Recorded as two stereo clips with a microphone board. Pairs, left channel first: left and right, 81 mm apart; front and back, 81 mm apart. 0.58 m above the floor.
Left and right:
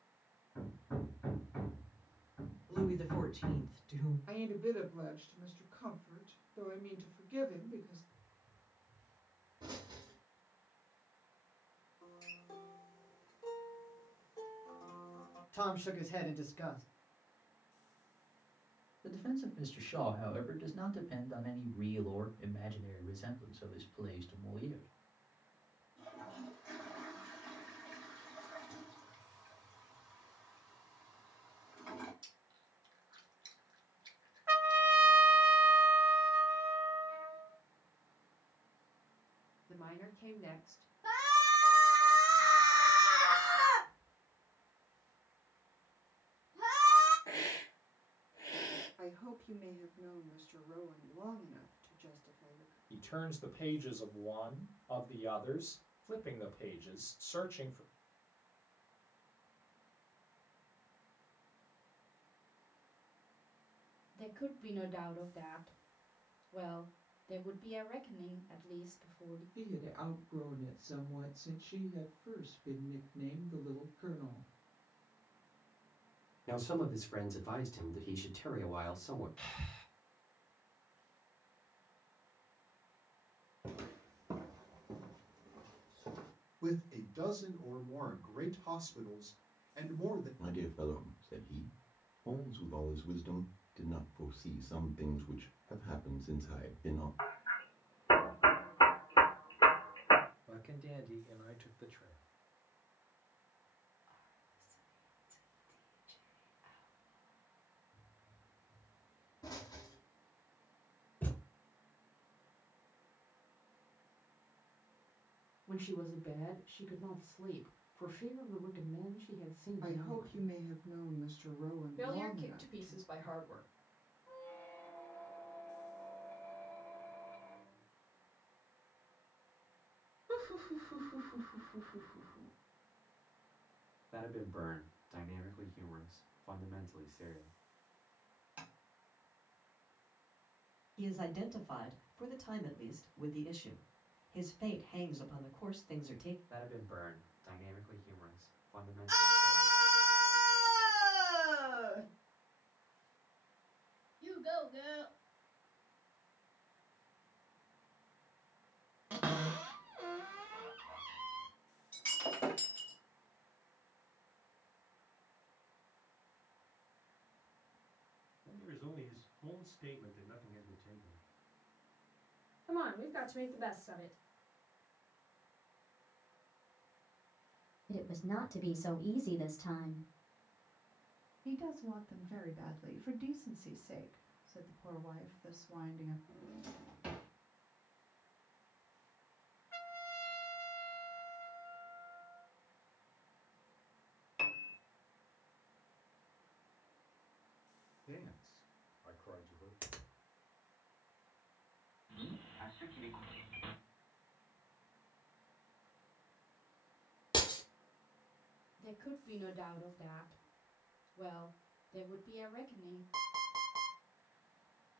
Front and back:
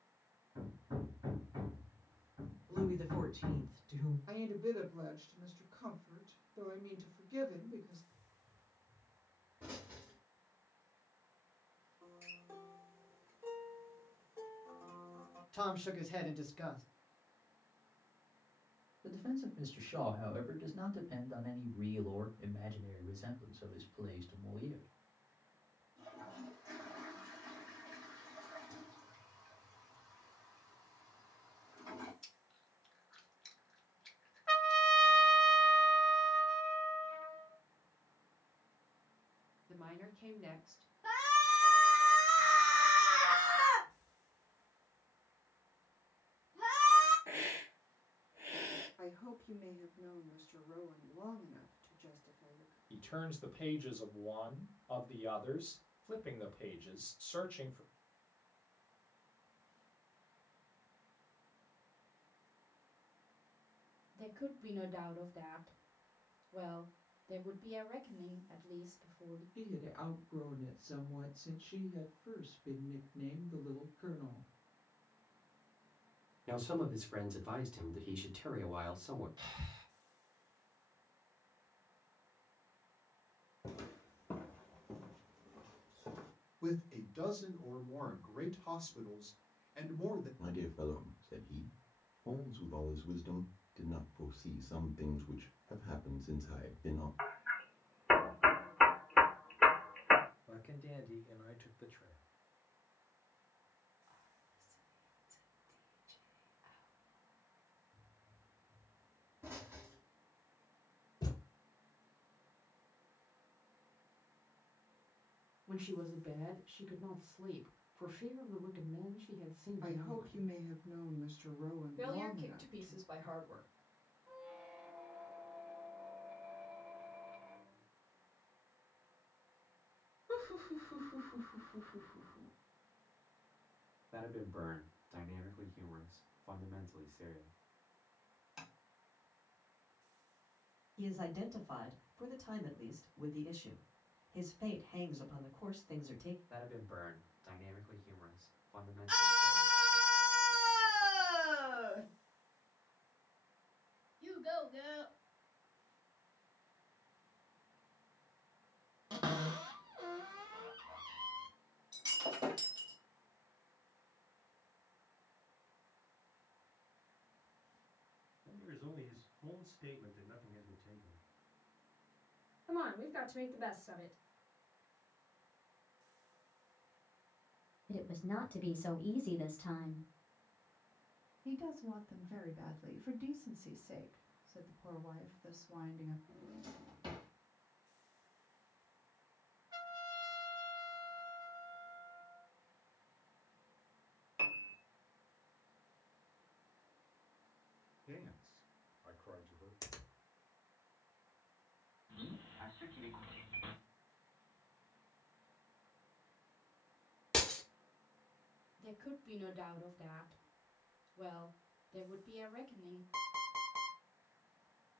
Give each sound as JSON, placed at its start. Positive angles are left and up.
{"t": 0.6, "sound": "hammering", "azimuth_deg": 165, "distance_m": 1.4}
{"t": 2.7, "sound": "a woman speaking", "azimuth_deg": 175, "distance_m": 1.8}
{"t": 4.3, "sound": "a woman speaking", "azimuth_deg": -155, "distance_m": 1.1}
{"t": 8.1, "sound": "a pop", "azimuth_deg": -115, "distance_m": 1.1}
{"t": 12.0, "sound": "a guitar", "azimuth_deg": 120, "distance_m": 0.9}
{"t": 15.5, "sound": "a man speaking", "azimuth_deg": 75, "distance_m": 0.7}
{"t": 19.0, "sound": "a man speaking", "azimuth_deg": -175, "distance_m": 1.8}
{"t": 26.0, "sound": "a toilet flushing", "azimuth_deg": -170, "distance_m": 1.7}
{"t": 32.2, "sound": "chewing", "azimuth_deg": -85, "distance_m": 0.8}
{"t": 34.5, "sound": "a trumpet", "azimuth_deg": -70, "distance_m": 0.7}
{"t": 39.7, "sound": "a woman speaking", "azimuth_deg": 105, "distance_m": 0.7}
{"t": 41.0, "sound": "a shout", "azimuth_deg": -105, "distance_m": 0.8}
{"t": 47.3, "sound": "a hiss", "azimuth_deg": 125, "distance_m": 0.7}
{"t": 49.0, "sound": "a woman speaking", "azimuth_deg": -40, "distance_m": 0.7}
{"t": 52.9, "sound": "a man speaking", "azimuth_deg": 60, "distance_m": 0.9}
{"t": 64.2, "sound": "a woman speaking", "azimuth_deg": 165, "distance_m": 1.2}
{"t": 69.5, "sound": "a woman speaking", "azimuth_deg": -70, "distance_m": 1.0}
{"t": 76.5, "sound": "a man speaking", "azimuth_deg": 105, "distance_m": 1.0}
{"t": 79.4, "sound": "breathing", "azimuth_deg": 170, "distance_m": 0.6}
{"t": 83.6, "sound": "footsteps", "azimuth_deg": -30, "distance_m": 1.0}
{"t": 86.6, "sound": "a man speaking", "azimuth_deg": -85, "distance_m": 1.0}
{"t": 90.4, "sound": "a man speaking", "azimuth_deg": 25, "distance_m": 0.7}
{"t": 97.2, "sound": "hammering", "azimuth_deg": 90, "distance_m": 0.8}
{"t": 100.5, "sound": "a man speaking", "azimuth_deg": -35, "distance_m": 0.6}
{"t": 104.1, "sound": "whispering", "azimuth_deg": -150, "distance_m": 1.2}
{"t": 107.9, "sound": "a pop", "azimuth_deg": 125, "distance_m": 0.9}
{"t": 111.2, "sound": "a thud", "azimuth_deg": 25, "distance_m": 0.6}
{"t": 115.7, "sound": "a woman speaking", "azimuth_deg": 115, "distance_m": 1.0}
{"t": 119.8, "sound": "a woman speaking", "azimuth_deg": -115, "distance_m": 1.5}
{"t": 122.0, "sound": "a woman speaking", "azimuth_deg": -175, "distance_m": 1.4}
{"t": 124.3, "sound": "a squeak", "azimuth_deg": 110, "distance_m": 0.5}
{"t": 130.3, "sound": "laughter", "azimuth_deg": -40, "distance_m": 1.2}
{"t": 134.1, "sound": "a man speaking", "azimuth_deg": -165, "distance_m": 1.2}
{"t": 138.6, "sound": "tapping", "azimuth_deg": -105, "distance_m": 0.8}
{"t": 141.0, "sound": "a man speaking", "azimuth_deg": -170, "distance_m": 1.7}
{"t": 146.5, "sound": "a man speaking", "azimuth_deg": -110, "distance_m": 1.4}
{"t": 149.1, "sound": "a scream", "azimuth_deg": -110, "distance_m": 0.8}
{"t": 154.2, "sound": "a child speaking", "azimuth_deg": -100, "distance_m": 1.2}
{"t": 159.1, "sound": "a cupboard door", "azimuth_deg": -160, "distance_m": 0.7}
{"t": 161.9, "sound": "breaking glass", "azimuth_deg": 160, "distance_m": 1.4}
{"t": 168.4, "sound": "a man speaking", "azimuth_deg": 170, "distance_m": 2.0}
{"t": 172.7, "sound": "a woman speaking", "azimuth_deg": -125, "distance_m": 1.6}
{"t": 177.9, "sound": "a woman speaking", "azimuth_deg": 60, "distance_m": 0.9}
{"t": 181.4, "sound": "a woman speaking", "azimuth_deg": -155, "distance_m": 1.2}
{"t": 186.3, "sound": "a drawer", "azimuth_deg": -165, "distance_m": 1.3}
{"t": 189.7, "sound": "a trumpet", "azimuth_deg": 150, "distance_m": 0.8}
{"t": 194.4, "sound": "a piano", "azimuth_deg": 175, "distance_m": 0.7}
{"t": 198.1, "sound": "a man speaking", "azimuth_deg": 105, "distance_m": 1.1}
{"t": 199.8, "sound": "a finger snap", "azimuth_deg": -25, "distance_m": 0.6}
{"t": 202.1, "sound": "a man speaking", "azimuth_deg": -170, "distance_m": 1.7}
{"t": 207.3, "sound": "breaking glass", "azimuth_deg": 80, "distance_m": 0.5}
{"t": 208.8, "sound": "a woman speaking", "azimuth_deg": 95, "distance_m": 1.5}
{"t": 213.1, "sound": "an alarm clock", "azimuth_deg": -120, "distance_m": 1.3}